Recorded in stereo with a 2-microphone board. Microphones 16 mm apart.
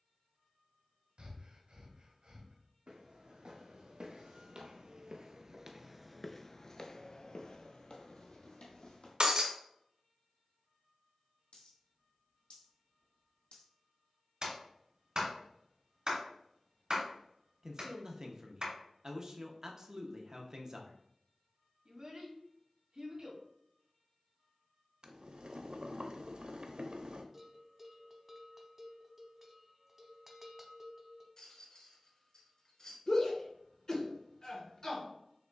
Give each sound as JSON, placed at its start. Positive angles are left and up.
{"t": 1.2, "sound": "breathing", "side_deg": -75, "distance_m": 1.1}
{"t": 2.9, "sound": "footsteps", "side_deg": -70, "distance_m": 1.8}
{"t": 9.2, "sound": "breaking glass", "side_deg": -50, "distance_m": 1.0}
{"t": 11.5, "sound": "a dropped coin", "side_deg": 75, "distance_m": 1.8}
{"t": 14.4, "sound": "a clap", "side_deg": -50, "distance_m": 2.5}
{"t": 17.6, "sound": "a man speaking", "side_deg": -35, "distance_m": 0.7}
{"t": 21.9, "sound": "a child speaking", "side_deg": -50, "distance_m": 2.5}
{"t": 25.0, "sound": "boiling", "side_deg": -65, "distance_m": 0.6}
{"t": 27.3, "sound": "a bell", "side_deg": -10, "distance_m": 0.6}
{"t": 31.4, "sound": "a rattle", "side_deg": 45, "distance_m": 1.4}
{"t": 33.1, "sound": "a shout", "side_deg": 40, "distance_m": 2.0}